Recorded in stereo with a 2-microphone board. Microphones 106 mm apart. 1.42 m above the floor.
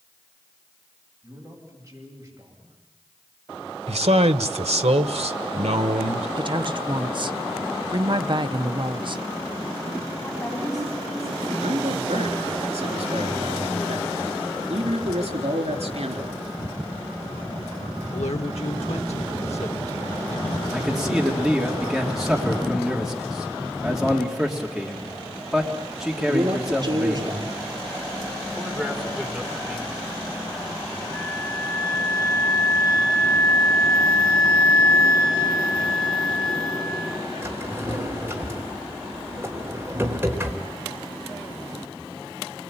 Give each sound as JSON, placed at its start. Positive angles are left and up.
{"t": 1.2, "sound": "a man speaking", "side_deg": -25, "distance_m": 9.0}
{"t": 3.9, "sound": "a man speaking", "side_deg": -85, "distance_m": 1.2}
{"t": 6.4, "sound": "a woman speaking", "side_deg": -50, "distance_m": 0.8}
{"t": 10.2, "sound": "a woman speaking", "side_deg": 25, "distance_m": 10.0}
{"t": 11.6, "sound": "a man speaking", "side_deg": -80, "distance_m": 4.0}
{"t": 18.1, "sound": "a man speaking", "side_deg": 85, "distance_m": 1.8}
{"t": 20.7, "sound": "a man speaking", "side_deg": -5, "distance_m": 3.0}
{"t": 26.3, "sound": "a man speaking", "side_deg": -45, "distance_m": 4.0}
{"t": 28.6, "sound": "a man speaking", "side_deg": 0, "distance_m": 5.0}
{"t": 31.1, "sound": "a flute", "side_deg": 35, "distance_m": 8.0}
{"t": 37.4, "sound": "a drawer", "side_deg": -20, "distance_m": 3.5}